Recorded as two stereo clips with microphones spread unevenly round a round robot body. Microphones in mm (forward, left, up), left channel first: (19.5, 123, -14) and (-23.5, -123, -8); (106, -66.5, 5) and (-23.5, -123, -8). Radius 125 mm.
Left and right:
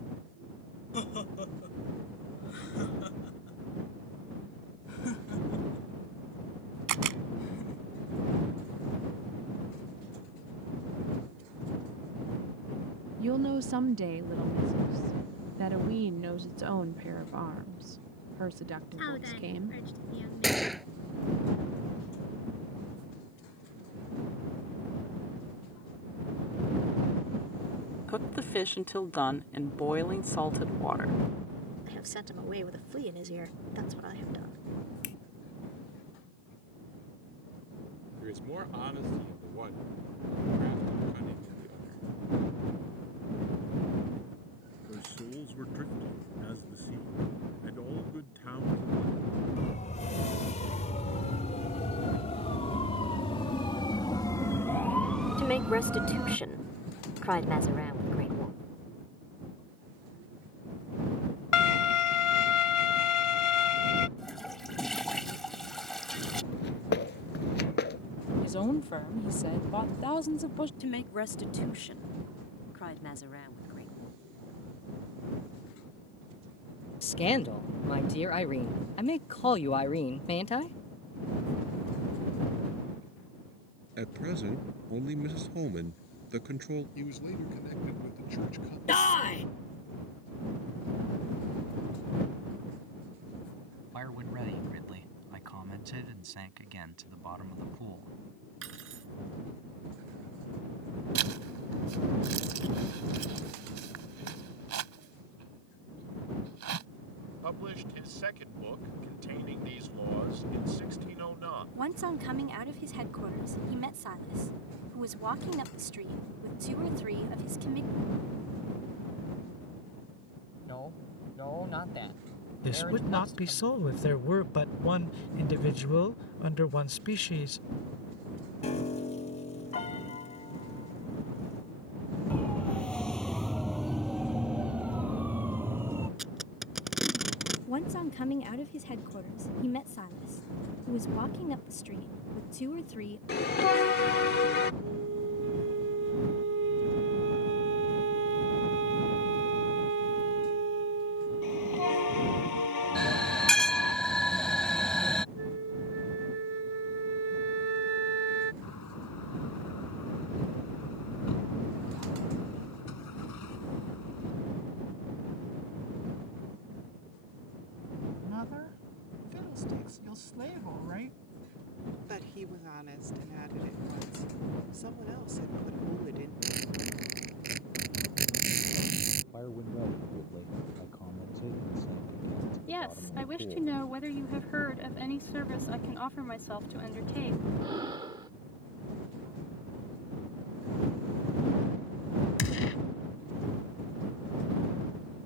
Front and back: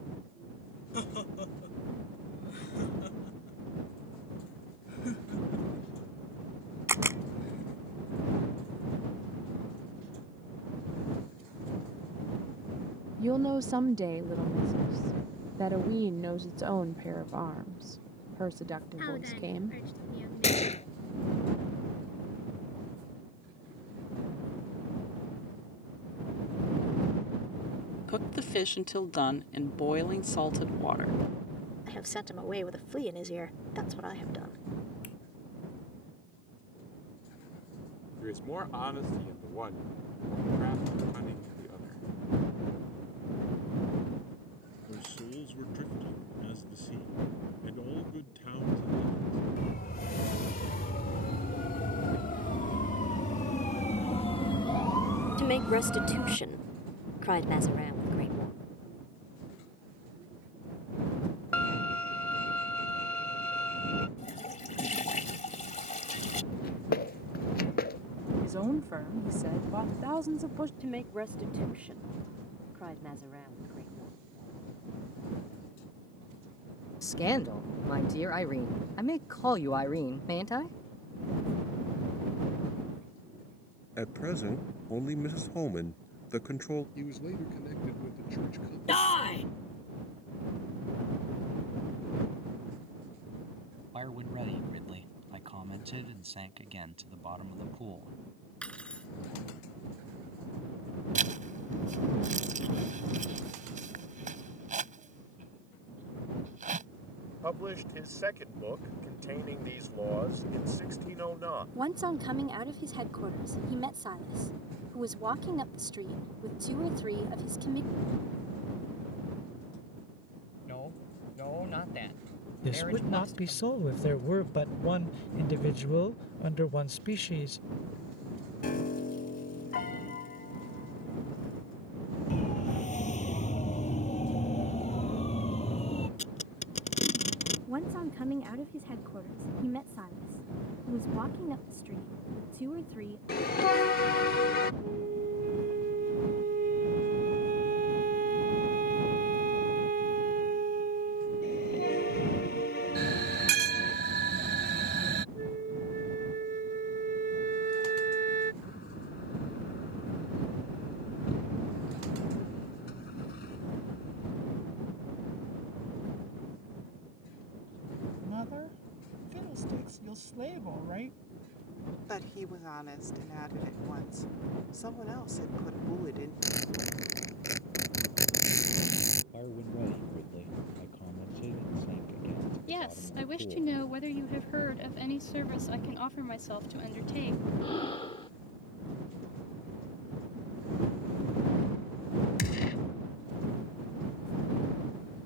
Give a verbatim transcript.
You'll know someday, little missus, that a wean knows its own pair of arms. Her seductive oh, voice came. Cook the fish until done in boiling salted water. I have sent him away with a flea in his ear. That's what I have done. There is more honesty in the one, craft and cunning in the other. Our souls were drifting as the sea, and all good towns and lands. To make restitution, cried Mazarin with great warmth. His own firm, he said, bought thousands of bushels to make restitution, cried Mazarin with great warmth. Scandal, my dear Irene. I may call you Irene, mayn't I? At present, only Missus Holman, the control. He was later connected with the church cult. Die! Firewood ready, Ridley, I commented and sank again to the bottom of the pool. Published his second book containing these laws in sixteen oh nine. Once on coming out of his headquarters, he met Silas, who was walking up the street with two or three of his committee. No, no, not that. This would not be so if there were but one individual under one species. Once on coming out of his headquarters, he met Silas, who was walking up the street with two or three. You'll slave, all right? But he was honest and added at once. Someone else had put a bullet in him. Fire when ready, Ridley. I commented and sank again. Yes, I wish pool. to know whether you have heard of any service I can offer myself to undertake.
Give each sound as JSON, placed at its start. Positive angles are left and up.
{"t": 0.9, "sound": "laughter", "azimuth_deg": 20}
{"t": 6.9, "sound": "a camera shutter", "azimuth_deg": -85}
{"t": 13.2, "sound": "a woman speaking", "azimuth_deg": -105}
{"t": 19.0, "sound": "a woman speaking", "azimuth_deg": 35}
{"t": 20.4, "sound": "a gunshot", "azimuth_deg": -10}
{"t": 28.1, "sound": "a woman speaking", "azimuth_deg": 0}
{"t": 31.9, "sound": "a woman speaking", "azimuth_deg": -60}
{"t": 35.0, "sound": "a finger snap", "azimuth_deg": 90}
{"t": 38.2, "sound": "a man speaking", "azimuth_deg": -50}
{"t": 44.9, "sound": "a man speaking", "azimuth_deg": 0}
{"t": 49.6, "sound": "a siren", "azimuth_deg": 20}
{"t": 55.4, "sound": "a woman speaking", "azimuth_deg": -5}
{"t": 61.5, "sound": "a violin", "azimuth_deg": 100}
{"t": 64.2, "sound": "a toilet flushing", "azimuth_deg": -10}
{"t": 66.5, "sound": "footsteps", "azimuth_deg": 30}
{"t": 68.4, "sound": "a woman speaking", "azimuth_deg": 140}
{"t": 70.8, "sound": "a woman speaking", "azimuth_deg": 120}
{"t": 77.0, "sound": "a man speaking", "azimuth_deg": 70}
{"t": 84.0, "sound": "a man speaking", "azimuth_deg": -50}
{"t": 87.0, "sound": "a man speaking", "azimuth_deg": 55}
{"t": 88.9, "sound": "a shout", "azimuth_deg": 40}
{"t": 93.9, "sound": "a man speaking", "azimuth_deg": -110}
{"t": 98.6, "sound": "cutlery clinking", "azimuth_deg": -60}
{"t": 101.2, "sound": "a zipper", "azimuth_deg": -130}
{"t": 107.4, "sound": "a man speaking", "azimuth_deg": -85}
{"t": 111.8, "sound": "a woman speaking", "azimuth_deg": -100}
{"t": 120.7, "sound": "a man speaking", "azimuth_deg": 5}
{"t": 122.6, "sound": "a man speaking", "azimuth_deg": 45}
{"t": 128.6, "sound": "a piano", "azimuth_deg": 20}
{"t": 132.3, "sound": "a siren", "azimuth_deg": -5}
{"t": 136.2, "sound": "tape being pulled", "azimuth_deg": -10}
{"t": 137.7, "sound": "a woman speaking", "azimuth_deg": 135}
{"t": 143.3, "sound": "a bell", "azimuth_deg": 30}
{"t": 144.8, "sound": "a flute", "azimuth_deg": -140}
{"t": 151.4, "sound": "a bell", "azimuth_deg": 65}
{"t": 152.9, "sound": "a bell", "azimuth_deg": 170}
{"t": 155.3, "sound": "a flute", "azimuth_deg": -135}
{"t": 158.6, "sound": "a door slam", "azimuth_deg": 60}
{"t": 168.2, "sound": "a woman speaking", "azimuth_deg": -120}
{"t": 172.1, "sound": "a woman speaking", "azimuth_deg": -45}
{"t": 176.4, "sound": "a zipper", "azimuth_deg": -45}
{"t": 179.3, "sound": "a man speaking", "azimuth_deg": 0}
{"t": 182.7, "sound": "a woman speaking", "azimuth_deg": 0}
{"t": 187.6, "sound": "breathing", "azimuth_deg": -25}
{"t": 192.4, "sound": "a gunshot", "azimuth_deg": 35}